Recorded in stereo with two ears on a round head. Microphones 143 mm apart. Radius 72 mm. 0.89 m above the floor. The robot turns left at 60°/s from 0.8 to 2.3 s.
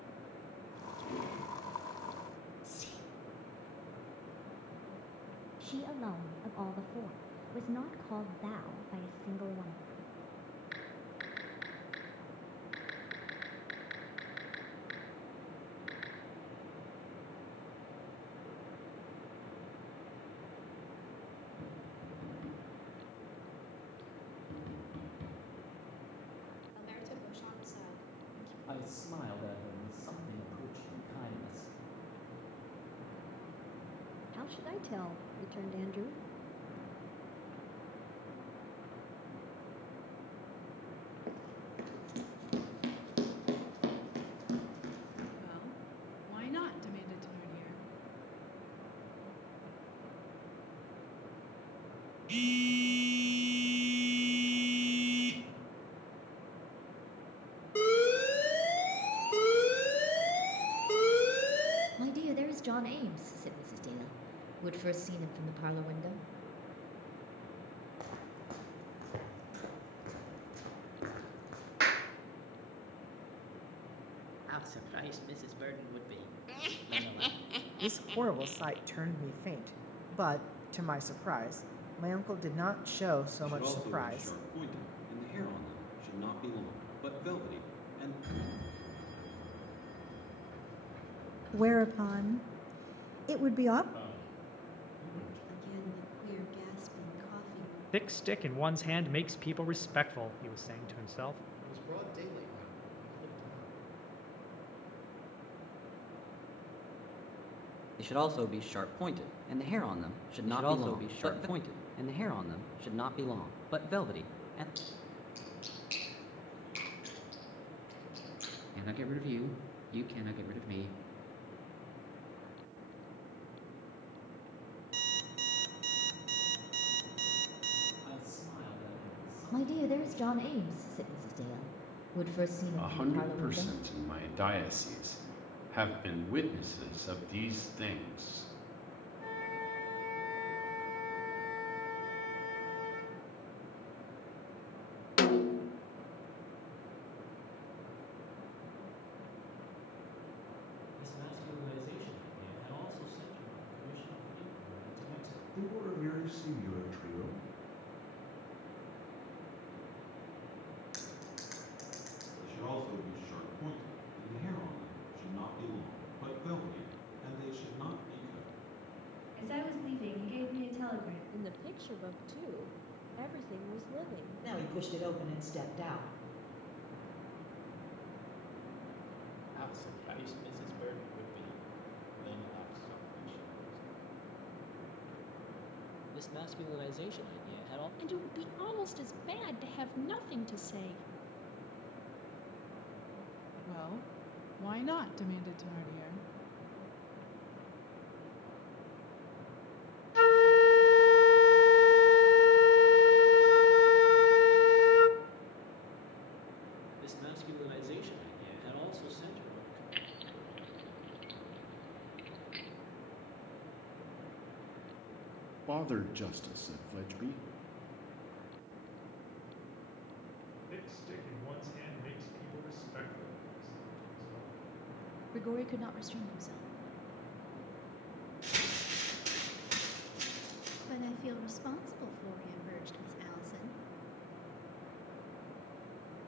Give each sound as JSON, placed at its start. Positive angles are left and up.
{"t": 1.0, "sound": "a drawer", "azimuth_deg": 70, "distance_m": 5.0}
{"t": 2.6, "sound": "whispering", "side_deg": 45, "distance_m": 2.0}
{"t": 5.6, "sound": "a woman speaking", "side_deg": -5, "distance_m": 0.8}
{"t": 10.7, "sound": "typing on a keyboard", "side_deg": -5, "distance_m": 6.5}
{"t": 21.6, "sound": "tapping", "side_deg": -85, "distance_m": 3.0}
{"t": 26.8, "sound": "a woman speaking", "side_deg": 40, "distance_m": 3.0}
{"t": 28.7, "sound": "a man speaking", "side_deg": 20, "distance_m": 1.6}
{"t": 34.3, "sound": "a woman speaking", "side_deg": -10, "distance_m": 0.9}
{"t": 41.3, "sound": "running footsteps", "side_deg": -55, "distance_m": 1.4}
{"t": 45.4, "sound": "a woman speaking", "side_deg": 65, "distance_m": 1.4}
{"t": 52.3, "sound": "a phone buzzing", "side_deg": -45, "distance_m": 1.0}
{"t": 57.8, "sound": "an alarm", "side_deg": 10, "distance_m": 1.8}
{"t": 62.0, "sound": "a woman speaking", "side_deg": -60, "distance_m": 1.2}
{"t": 68.0, "sound": "footsteps", "side_deg": -25, "distance_m": 3.0}
{"t": 71.8, "sound": "a clap", "side_deg": -70, "distance_m": 1.1}
{"t": 74.5, "sound": "a man speaking", "side_deg": -75, "distance_m": 1.6}
{"t": 76.5, "sound": "laughter", "side_deg": 0, "distance_m": 1.1}
{"t": 77.8, "sound": "a man speaking", "side_deg": -15, "distance_m": 0.8}
{"t": 83.4, "sound": "a man speaking", "side_deg": 50, "distance_m": 1.9}
{"t": 88.2, "sound": "a sliding door", "side_deg": -70, "distance_m": 2.5}
{"t": 91.5, "sound": "a woman speaking", "side_deg": -20, "distance_m": 0.7}
{"t": 93.9, "sound": "a man speaking", "side_deg": 15, "distance_m": 4.5}
{"t": 95.5, "sound": "a woman speaking", "side_deg": 75, "distance_m": 1.2}
{"t": 97.9, "sound": "a man speaking", "side_deg": 10, "distance_m": 0.5}
{"t": 101.6, "sound": "a man speaking", "side_deg": -60, "distance_m": 3.0}
{"t": 108.0, "sound": "a man speaking", "side_deg": -5, "distance_m": 1.2}
{"t": 110.5, "sound": "a man speaking", "side_deg": 10, "distance_m": 0.9}
{"t": 114.8, "sound": "a splash", "side_deg": -10, "distance_m": 8.5}
{"t": 118.8, "sound": "a man speaking", "side_deg": -70, "distance_m": 1.5}
{"t": 124.9, "sound": "an alarm clock", "side_deg": -60, "distance_m": 0.9}
{"t": 128.0, "sound": "a man speaking", "side_deg": 15, "distance_m": 8.0}
{"t": 129.5, "sound": "a woman speaking", "side_deg": 20, "distance_m": 1.2}
{"t": 132.8, "sound": "a man speaking", "side_deg": -10, "distance_m": 1.9}
{"t": 139.2, "sound": "a flute", "side_deg": -15, "distance_m": 8.0}
{"t": 145.2, "sound": "a snare drum", "side_deg": 55, "distance_m": 0.6}
{"t": 151.0, "sound": "a man speaking", "side_deg": 15, "distance_m": 3.5}
{"t": 155.6, "sound": "a man speaking", "side_deg": 0, "distance_m": 7.0}
{"t": 160.9, "sound": "cutlery clinking", "side_deg": -5, "distance_m": 5.0}
{"t": 162.4, "sound": "a man speaking", "side_deg": 0, "distance_m": 8.5}
{"t": 169.4, "sound": "a woman speaking", "side_deg": -45, "distance_m": 4.5}
{"t": 171.3, "sound": "a woman speaking", "side_deg": -25, "distance_m": 1.0}
{"t": 174.4, "sound": "a man speaking", "side_deg": -5, "distance_m": 2.5}
{"t": 179.6, "sound": "a man speaking", "side_deg": 40, "distance_m": 3.0}
{"t": 186.1, "sound": "a man speaking", "side_deg": 25, "distance_m": 0.9}
{"t": 188.0, "sound": "a woman speaking", "side_deg": 35, "distance_m": 0.7}
{"t": 193.7, "sound": "a woman speaking", "side_deg": 25, "distance_m": 0.7}
{"t": 200.2, "sound": "a flute", "side_deg": 85, "distance_m": 0.7}
{"t": 207.0, "sound": "a man speaking", "side_deg": -75, "distance_m": 2.5}
{"t": 209.9, "sound": "keys jangling", "side_deg": -10, "distance_m": 0.7}
{"t": 215.7, "sound": "a man speaking", "side_deg": -15, "distance_m": 1.4}
{"t": 220.7, "sound": "a man speaking", "side_deg": 5, "distance_m": 4.0}
{"t": 225.3, "sound": "a woman speaking", "side_deg": -5, "distance_m": 1.5}
{"t": 228.4, "sound": "crumpling", "side_deg": -50, "distance_m": 4.0}
{"t": 230.9, "sound": "a woman speaking", "side_deg": 55, "distance_m": 1.1}